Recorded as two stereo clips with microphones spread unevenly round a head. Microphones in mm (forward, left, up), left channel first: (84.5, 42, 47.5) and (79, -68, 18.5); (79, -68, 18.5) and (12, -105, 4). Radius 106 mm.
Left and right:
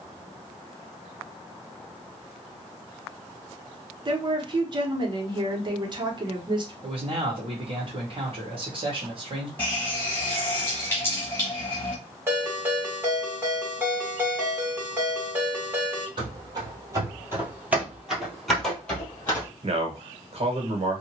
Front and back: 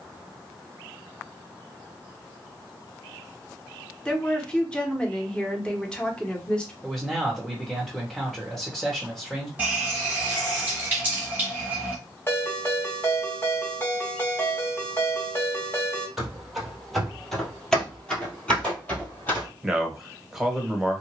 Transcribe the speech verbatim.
There were a few gentlemen in here, and they were talking of Mister It was now that we began to encounter a succession of strange... No. Call them remarkable.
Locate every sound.
4.0 s a woman speaking: 50° right, 1.4 m
6.8 s a man speaking: 60° right, 1.2 m
9.6 s a running tap: 130° left, 0.9 m
12.3 s a ringtone: 15° right, 2 m
16.2 s running footsteps: 55° right, 1.8 m; by 19.5 s 65° left, 1.8 m
19.6 s a man speaking: 65° right, 1.5 m